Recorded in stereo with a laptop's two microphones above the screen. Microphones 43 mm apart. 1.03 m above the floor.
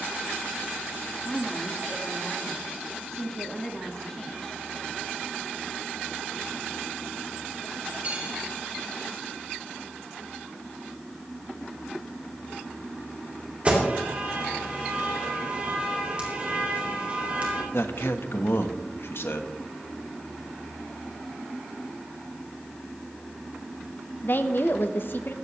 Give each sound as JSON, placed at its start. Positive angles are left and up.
{"t": 1.2, "sound": "a woman speaking", "side_deg": 15, "distance_m": 1.9}
{"t": 8.0, "sound": "cutlery clinking", "side_deg": -35, "distance_m": 3.0}
{"t": 13.7, "sound": "an alarm", "side_deg": -25, "distance_m": 2.5}
{"t": 17.7, "sound": "a man speaking", "side_deg": 65, "distance_m": 1.3}
{"t": 24.2, "sound": "a woman speaking", "side_deg": 50, "distance_m": 1.0}